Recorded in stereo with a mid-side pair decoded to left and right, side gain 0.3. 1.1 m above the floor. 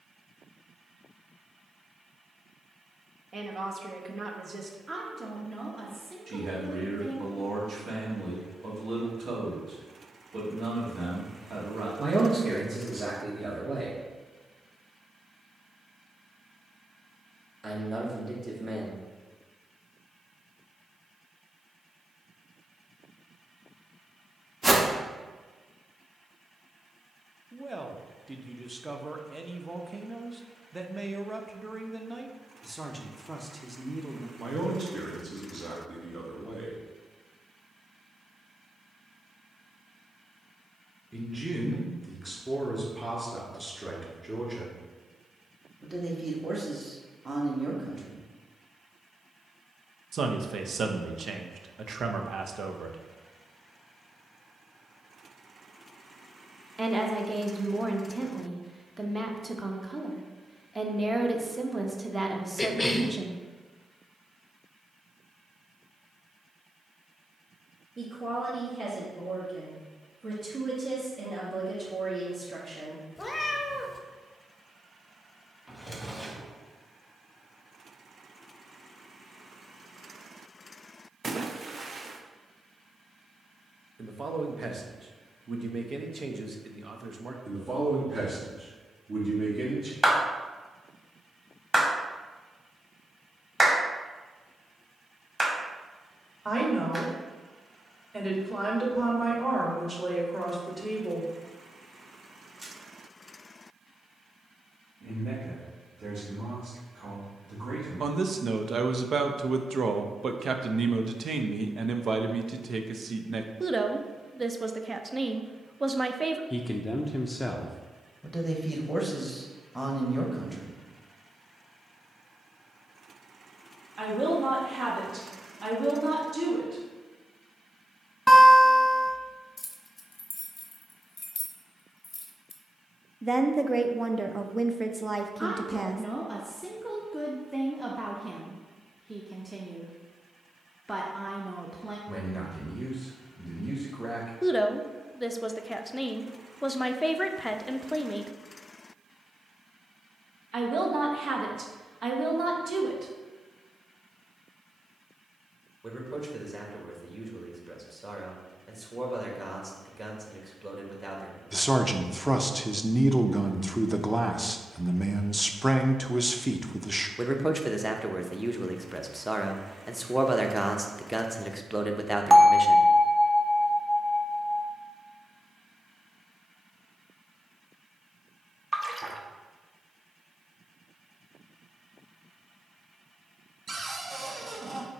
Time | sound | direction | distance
3.3 | a woman speaking | 55° right | 1.1 m
4.9 | a woman speaking | 40° right | 1.5 m
6.3 | a man speaking | 65° right | 1.7 m
12.0 | a man speaking | 60° right | 1.2 m
17.6 | a man speaking | 40° right | 1.7 m
24.6 | a whoosh | 25° right | 1.0 m
27.5 | a man speaking | 20° right | 0.8 m
32.6 | a man speaking | 15° right | 0.8 m
34.4 | a man speaking | 50° right | 1.2 m
41.1 | a man speaking | 10° right | 2 m
45.8 | a man speaking | 40° right | 1.5 m
50.1 | a man speaking | 65° right | 0.6 m
56.8 | a woman speaking | 20° right | 0.9 m
62.6 | a cough | 35° left | 0.6 m
68.0 | a woman speaking | 50° right | 1.5 m
73.2 | a cat meowing | 45° left | 0.7 m
75.7 | a drawer | 5° right | 1.3 m
81.2 | a splash | 50° right | 0.6 m
84.0 | a man speaking | 50° right | 0.8 m
87.5 | a man speaking | 50° right | 1.6 m
90.0 | a clap | 15° right | 1.8 m
96.5 | a woman speaking | 30° right | 1.8 m
102.6 | a camera shutter | 25° right | 1.5 m
105.0 | a man speaking | 70° right | 1.9 m
108.0 | a man speaking | 60° right | 0.6 m
113.6 | a woman speaking | 30° right | 0.6 m
116.5 | a man speaking | 25° left | 0.5 m
118.2 | a man speaking | straight ahead | 1.1 m
124.0 | a woman speaking | 55° right | 1.9 m
128.3 | a guitar | 5° left | 1.2 m
129.6 | keys jangling | 50° left | 0.7 m
133.2 | a woman speaking | 25° right | 0.6 m
135.4 | a woman speaking | 10° right | 0.7 m
142.1 | a man speaking | 5° left | 0.9 m
144.4 | a woman speaking | 20° left | 0.5 m
150.5 | a woman speaking | 60° right | 1.0 m
155.8 | a man speaking | 20° right | 1.5 m
161.5 | a man speaking | straight ahead | 0.6 m
167.2 | a man speaking | straight ahead | 0.7 m
172.3 | a bell | 20° right | 0.7 m
178.7 | a splash | 20° right | 0.7 m
183.7 | a cupboard door | 50° right | 1.1 m